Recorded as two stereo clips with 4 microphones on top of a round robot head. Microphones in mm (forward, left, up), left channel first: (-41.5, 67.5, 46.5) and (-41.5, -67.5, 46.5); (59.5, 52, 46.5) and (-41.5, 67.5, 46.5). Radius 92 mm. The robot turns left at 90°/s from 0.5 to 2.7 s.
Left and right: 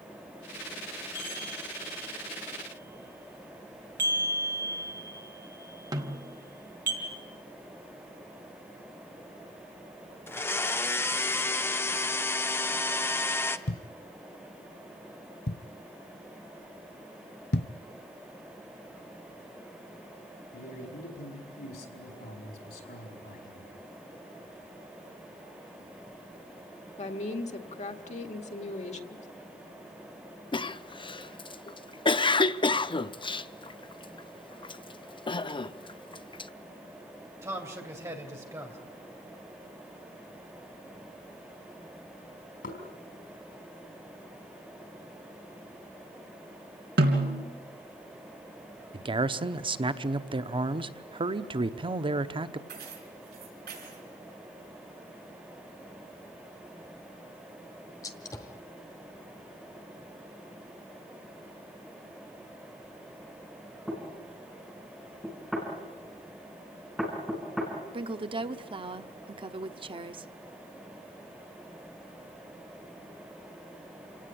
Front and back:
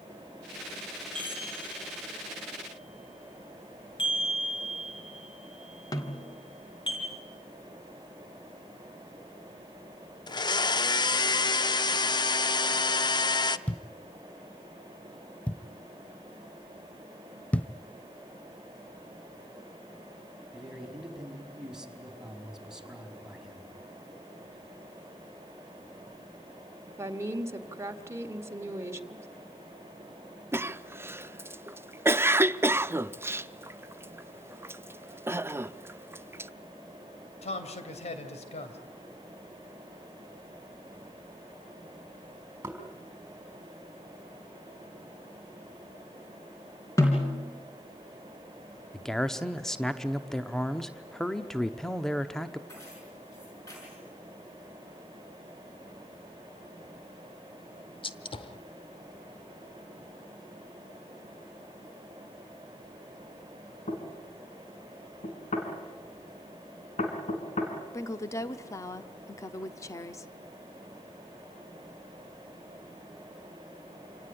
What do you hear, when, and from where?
1.1 s a chime: 75° left, 3.5 m; by 6.9 s 65° right, 3.5 m
5.9 s a snare drum: 40° right, 1.7 m
10.3 s a blender: 20° left, 0.8 m
13.7 s a thud: 70° left, 0.6 m
20.5 s a man speaking: 90° left, 5 m
27.0 s a woman speaking: 110° left, 2 m
30.5 s a cough: 115° left, 0.8 m
37.4 s a man speaking: 20° right, 3 m
42.6 s knocking: 105° left, 4.5 m
47.0 s a snare drum: 80° right, 3 m
48.9 s a man speaking: 90° right, 0.9 m
52.7 s keys jangling: 80° right, 5.5 m
58.0 s a gunshot: 20° left, 1.1 m
63.9 s knocking: straight ahead, 4 m
67.9 s a woman speaking: 55° right, 0.9 m